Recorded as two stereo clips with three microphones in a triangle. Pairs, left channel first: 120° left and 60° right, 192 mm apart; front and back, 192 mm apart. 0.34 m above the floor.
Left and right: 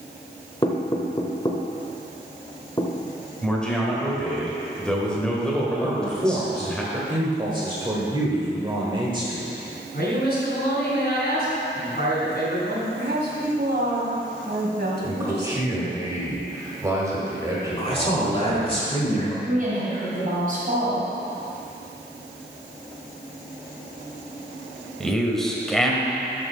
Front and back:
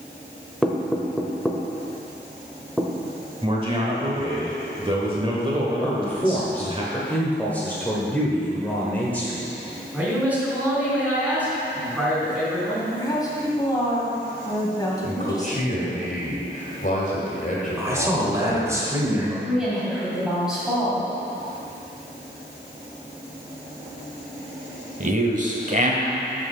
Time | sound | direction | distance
0.6 | knocking | 90° left | 0.7 m
3.4 | a man speaking | 160° right | 1.7 m
5.8 | a man speaking | 70° right | 1.1 m
9.9 | a man speaking | 100° left | 3 m
12.9 | a woman speaking | 65° right | 2.0 m
15.0 | a man speaking | 5° left | 2 m
17.8 | a man speaking | 120° left | 1.2 m
19.4 | a woman speaking | 95° right | 2.5 m
25.0 | a man speaking | 155° right | 1.1 m